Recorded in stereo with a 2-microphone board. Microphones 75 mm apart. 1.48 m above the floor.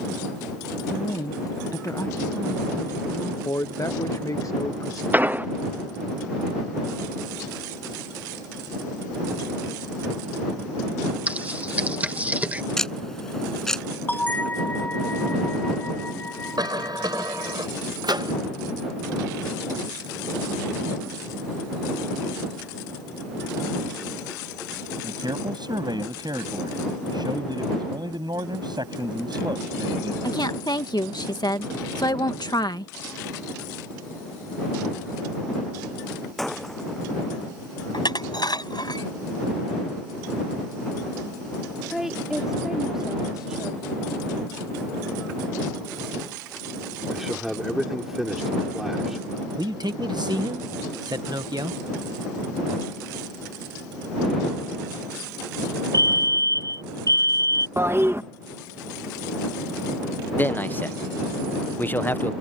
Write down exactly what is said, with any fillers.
Mm, after Artisan import that which makes no proceed. Survey of the territory showed that it was only the northern sections and slopes. I can't thank you, she said, so I won't try. Right, it's pretty I shall have everything finished in a flash. Will you take me to see him? Said Pinocchio. Then I said, we shall have to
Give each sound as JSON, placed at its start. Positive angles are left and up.
{"t": 0.9, "sound": "a woman speaking", "side_deg": 50}
{"t": 3.5, "sound": "a man speaking", "side_deg": 50}
{"t": 5.1, "sound": "an explosion", "side_deg": -25}
{"t": 11.3, "sound": "typing on a keyboard", "side_deg": -20}
{"t": 12.8, "sound": "ticking", "side_deg": 5}
{"t": 14.1, "sound": "a bell", "side_deg": 25}
{"t": 16.6, "sound": "a cough", "side_deg": -65}
{"t": 18.0, "sound": "a microwave", "side_deg": -65}
{"t": 25.0, "sound": "a man speaking", "side_deg": -70}
{"t": 30.2, "sound": "a woman speaking", "side_deg": 65}
{"t": 36.4, "sound": "breaking glass", "side_deg": 5}
{"t": 37.9, "sound": "dishes clattering", "side_deg": 65}
{"t": 41.9, "sound": "a woman speaking", "side_deg": -10}
{"t": 47.1, "sound": "a man speaking", "side_deg": -5}
{"t": 49.6, "sound": "a man speaking", "side_deg": -65}
{"t": 55.9, "sound": "a fire alarm", "side_deg": -50}
{"t": 57.8, "sound": "a toilet flushing", "side_deg": -35}
{"t": 60.4, "sound": "a man speaking", "side_deg": 25}